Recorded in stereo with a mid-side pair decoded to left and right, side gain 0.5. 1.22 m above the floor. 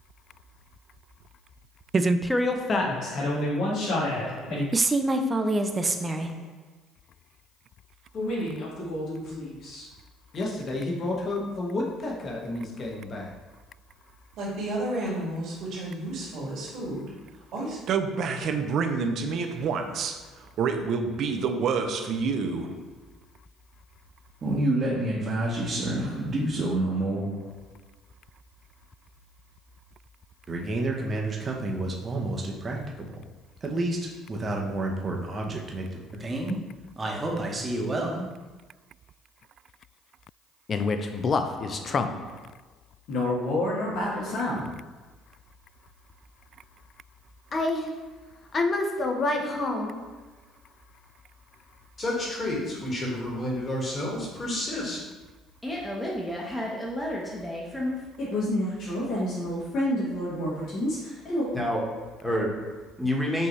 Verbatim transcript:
His imperial fatness had only one shot at it, and he... You see, my folly is this, Mary. The winning of the Golden Fleece. Yesterday he brought home a woodpecker in his game bag. Like the other animals which are useful as food. Oysters... Go back and bring them to me at once, or it will be the worse for you. Won't you let me advise you, sir, not to do so no more? To regain their commander's company was almost impracticable, at least without a more important object to make them... Pain, I hope I see you well. In which bluff is trump. Nor war nor battle sound. I... I must go right home. Such traits we should have reminded ourselves persist. Aunt Olivia had a letter today from... It was natural that as an old friend of Lord Warburton's... Now, er, you remain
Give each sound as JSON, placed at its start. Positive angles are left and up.
{"t": 1.9, "sound": "a man speaking", "azimuth_deg": -35, "distance_m": 0.5}
{"t": 4.7, "sound": "a woman speaking", "azimuth_deg": -25, "distance_m": 0.5}
{"t": 8.1, "sound": "a woman speaking", "azimuth_deg": 60, "distance_m": 1.9}
{"t": 10.3, "sound": "a man speaking", "azimuth_deg": 40, "distance_m": 1.1}
{"t": 14.4, "sound": "a woman speaking", "azimuth_deg": -70, "distance_m": 2.0}
{"t": 17.9, "sound": "a man speaking", "azimuth_deg": -60, "distance_m": 0.6}
{"t": 24.4, "sound": "a man speaking", "azimuth_deg": -45, "distance_m": 1.1}
{"t": 30.5, "sound": "a man speaking", "azimuth_deg": -35, "distance_m": 0.8}
{"t": 36.1, "sound": "a man speaking", "azimuth_deg": -30, "distance_m": 1.1}
{"t": 40.7, "sound": "a man speaking", "azimuth_deg": 40, "distance_m": 0.5}
{"t": 43.1, "sound": "a man speaking", "azimuth_deg": 70, "distance_m": 1.5}
{"t": 47.5, "sound": "a woman speaking", "azimuth_deg": 35, "distance_m": 0.8}
{"t": 52.0, "sound": "a man speaking", "azimuth_deg": 35, "distance_m": 1.8}
{"t": 55.6, "sound": "a woman speaking", "azimuth_deg": 5, "distance_m": 1.0}
{"t": 58.2, "sound": "a woman speaking", "azimuth_deg": 55, "distance_m": 1.4}
{"t": 61.5, "sound": "a man speaking", "azimuth_deg": 0, "distance_m": 1.3}